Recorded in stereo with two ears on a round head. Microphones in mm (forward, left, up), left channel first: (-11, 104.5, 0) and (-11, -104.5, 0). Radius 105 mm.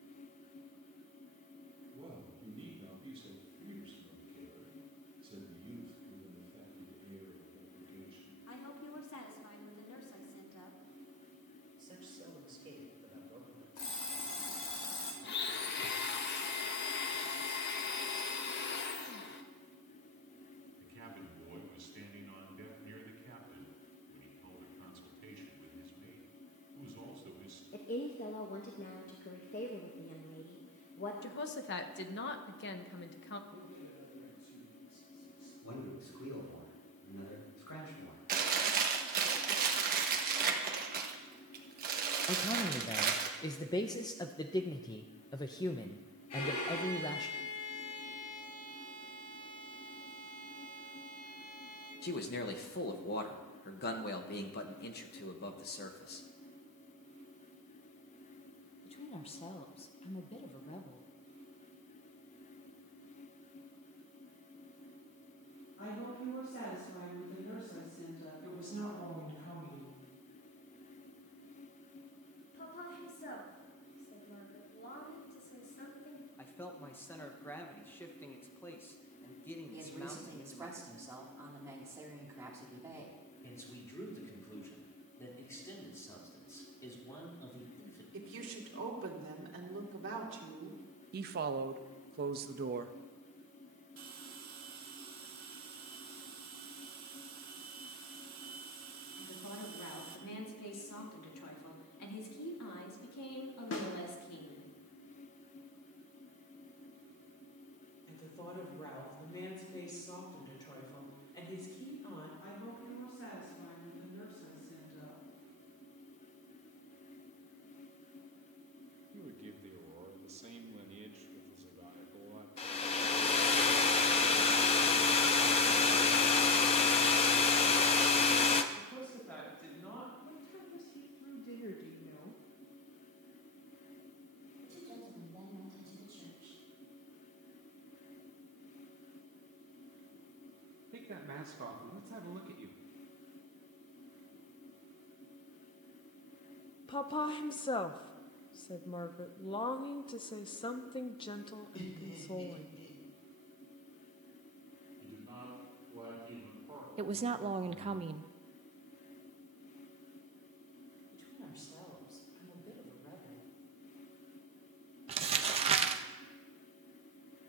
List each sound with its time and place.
1.9 s a man speaking: 25° right (ahead or behind), 6.5 m
8.5 s a woman speaking: 65° left (ahead or behind), 1.6 m
11.8 s a man speaking: 20° right (ahead or behind), 5 m
13.8 s an alarm clock: 60° left (ahead or behind), 2.5 m
15.2 s a blender: 50° left (ahead or behind), 0.9 m
20.8 s a man speaking: 60° right (ahead or behind), 3 m
27.7 s a woman speaking: 35° left (ahead or behind), 1.0 m
31.2 s a woman speaking: 50° left (ahead or behind), 1.0 m
33.5 s a man speaking: 40° left (ahead or behind), 7 m
35.6 s a man speaking: 80° left, 6 m
38.3 s chewing: 40° right (ahead or behind), 1.3 m
42.3 s a man speaking: 15° left (ahead or behind), 0.5 m
46.3 s a violin: 75° left (ahead or behind), 3.5 m
52.0 s a man speaking: 45° left (ahead or behind), 1.0 m
58.9 s a woman speaking: 25° left (ahead or behind), 0.8 m
65.8 s a woman speaking: 45° left (ahead or behind), 4 m
68.4 s a woman speaking: 40° left (ahead or behind), 5.5 m
72.5 s a woman speaking: 45° left (ahead or behind), 3 m
76.4 s a man speaking: 10° left (ahead or behind), 1.1 m
79.7 s a woman speaking: 15° right (ahead or behind), 2.5 m
83.4 s a man speaking: 15° left (ahead or behind), 3.5 m
88.1 s a woman speaking: 55° right (ahead or behind), 2.5 m
91.1 s a woman speaking: 40° right (ahead or behind), 0.7 m
94.0 s a bell: 40° right (ahead or behind), 1.3 m
99.2 s a woman speaking: 75° left (ahead or behind), 2.5 m
103.7 s a snare drum: 60° left (ahead or behind), 1.8 m
108.1 s a woman speaking: 20° left (ahead or behind), 5.5 m
112.4 s a woman speaking: 65° left (ahead or behind), 4.5 m
119.1 s a man speaking: 30° right (ahead or behind), 1.0 m
122.6 s a hair dryer: 25° left (ahead or behind), 0.5 m
128.7 s a woman speaking: 5° left (ahead or behind), 6.5 m
130.2 s a woman speaking: 45° left (ahead or behind), 1.4 m
134.6 s a woman speaking: 15° right (ahead or behind), 4.5 m
140.9 s a man speaking: 40° right (ahead or behind), 1.0 m
146.9 s a woman speaking: 20° left (ahead or behind), 0.5 m
151.7 s laughter: 25° left (ahead or behind), 3 m
155.0 s a man speaking: 20° right (ahead or behind), 4 m
157.0 s a woman speaking: 25° right (ahead or behind), 0.5 m
161.1 s a woman speaking: 15° left (ahead or behind), 3 m
165.1 s crumpling: 25° right (ahead or behind), 0.7 m